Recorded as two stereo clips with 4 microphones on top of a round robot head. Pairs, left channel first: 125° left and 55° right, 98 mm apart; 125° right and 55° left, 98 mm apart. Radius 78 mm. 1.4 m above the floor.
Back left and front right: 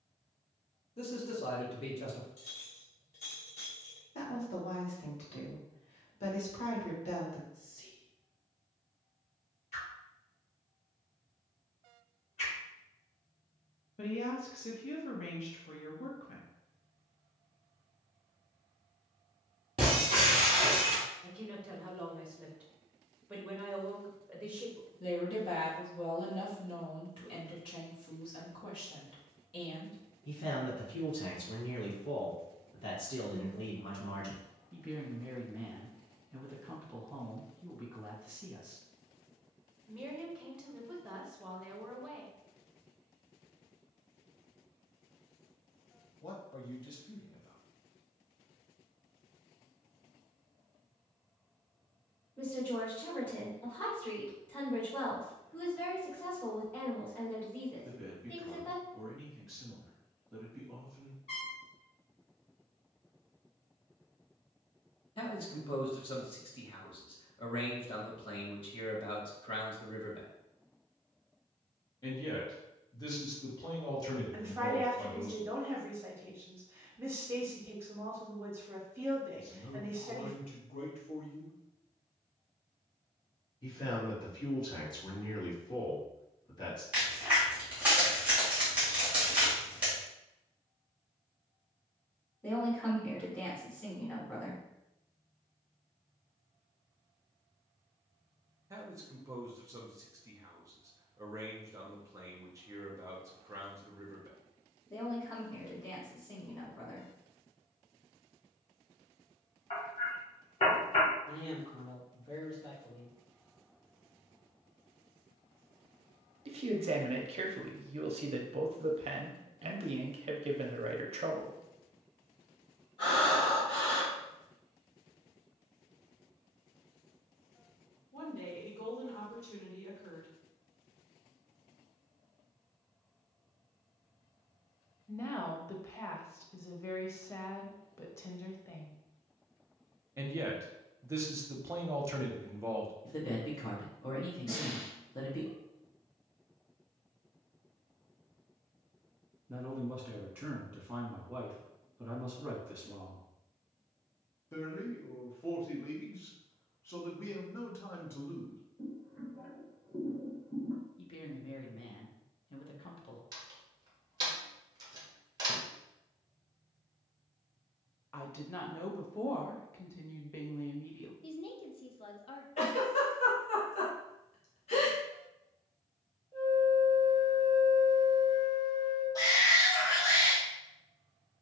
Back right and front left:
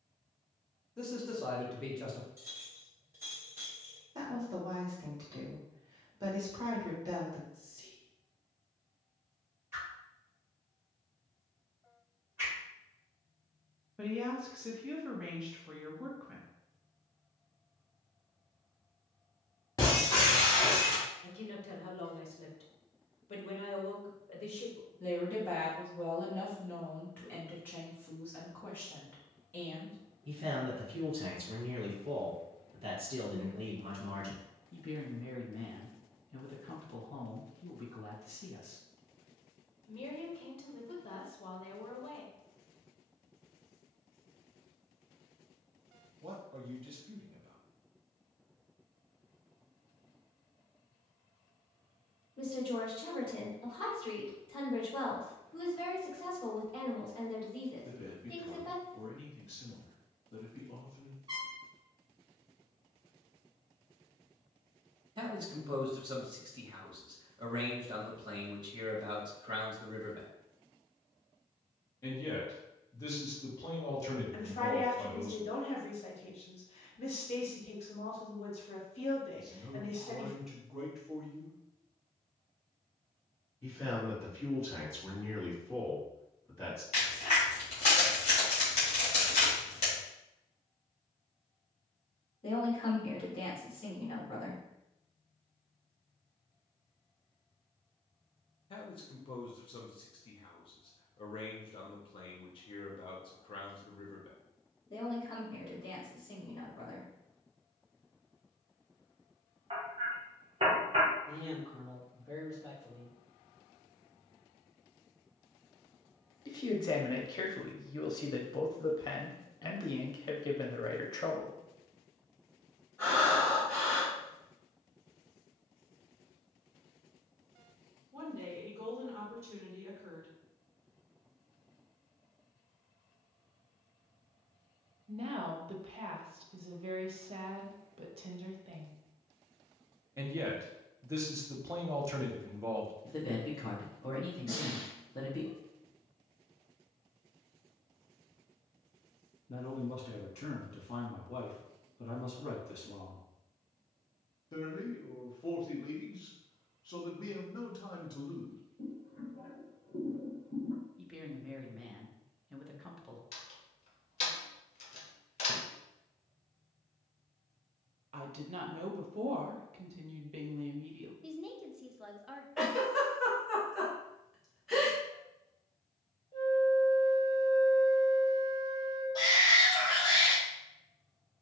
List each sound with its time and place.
1.0 s a man speaking: 155° left, 1.0 m
2.4 s a clink: 120° left, 1.2 m
4.2 s a woman speaking: 110° left, 1.1 m
7.5 s whispering: 155° right, 1.6 m
9.7 s a whoosh: 125° left, 1.4 m
14.0 s a woman speaking: 135° left, 0.6 m
19.8 s breaking glass: 70° right, 1.0 m
21.2 s a woman speaking: 135° right, 0.9 m
25.0 s a woman speaking: 165° left, 1.2 m
30.2 s a man speaking: 90° left, 1.3 m
34.7 s a man speaking: 130° right, 1.2 m
39.9 s a woman speaking: 135° right, 1.0 m
46.2 s a man speaking: 85° left, 0.9 m
52.4 s a woman speaking: 165° right, 1.7 m
57.7 s a man speaking: 140° right, 1.4 m
61.3 s a trumpet: 100° left, 0.6 m
65.2 s a man speaking: 95° left, 1.1 m
72.0 s a man speaking: 175° left, 1.2 m
74.3 s a woman speaking: 120° right, 0.8 m
79.3 s a man speaking: 140° left, 0.8 m
83.6 s a man speaking: 170° left, 1.5 m
86.9 s a crack: 130° right, 1.2 m
92.4 s a woman speaking: 160° right, 1.4 m
98.7 s a man speaking: 110° right, 0.6 m
104.9 s a woman speaking: 175° right, 1.6 m
109.7 s hammering: 90° left, 0.8 m
111.3 s a man speaking: 175° left, 1.0 m
116.5 s a man speaking: 75° right, 0.6 m
123.0 s breathing: 165° left, 2.0 m
128.1 s a woman speaking: 120° left, 1.3 m
135.1 s a woman speaking: 60° left, 0.6 m
140.2 s a man speaking: straight ahead, 0.6 m
143.0 s a man speaking: straight behind, 1.1 m
144.5 s a snare drum: 175° right, 1.1 m
149.5 s a man speaking: 130° right, 1.3 m
154.5 s a man speaking: 170° right, 0.8 m
158.8 s boiling: 135° right, 1.0 m
161.0 s a man speaking: 140° left, 0.8 m
163.3 s a door slam: 105° right, 0.6 m
168.1 s a woman speaking: 60° left, 0.6 m
171.2 s a woman speaking: 140° left, 0.6 m
172.6 s a giggle: 145° left, 0.9 m
176.3 s a flute: straight behind, 0.8 m
179.2 s a shout: 175° right, 1.0 m